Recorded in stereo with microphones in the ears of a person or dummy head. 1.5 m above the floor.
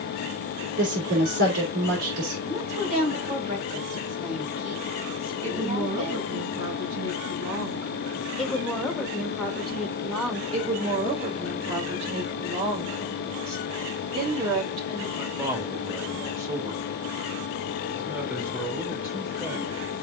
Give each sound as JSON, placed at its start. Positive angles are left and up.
{"t": 0.8, "sound": "a woman speaking", "side_deg": -65, "distance_m": 3.5}
{"t": 2.5, "sound": "a woman speaking", "side_deg": -40, "distance_m": 5.5}
{"t": 5.4, "sound": "a woman speaking", "side_deg": -30, "distance_m": 8.0}
{"t": 8.4, "sound": "a woman speaking", "side_deg": 0, "distance_m": 2.0}
{"t": 10.5, "sound": "a woman speaking", "side_deg": -30, "distance_m": 3.5}
{"t": 15.2, "sound": "a man speaking", "side_deg": -10, "distance_m": 2.5}